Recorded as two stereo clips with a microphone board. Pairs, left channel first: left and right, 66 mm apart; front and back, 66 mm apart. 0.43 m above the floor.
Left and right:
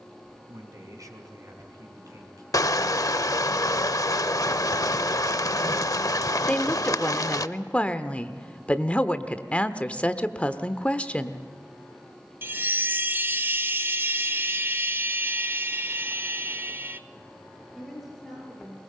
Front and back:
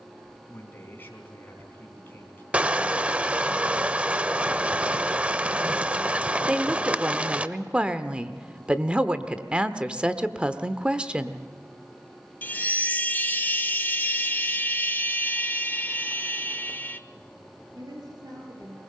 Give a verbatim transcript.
One day it shows you how to peel cake. They looked at one another inquiringly, but no one could answer such a puzzling question.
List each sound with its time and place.
0.5 s a man speaking: 60° right, 4 m
2.5 s crushing: 110° left, 0.5 m
6.5 s a woman speaking: 130° left, 0.9 m
12.4 s a chime: 50° right, 0.9 m
17.7 s a woman speaking: 175° left, 7.5 m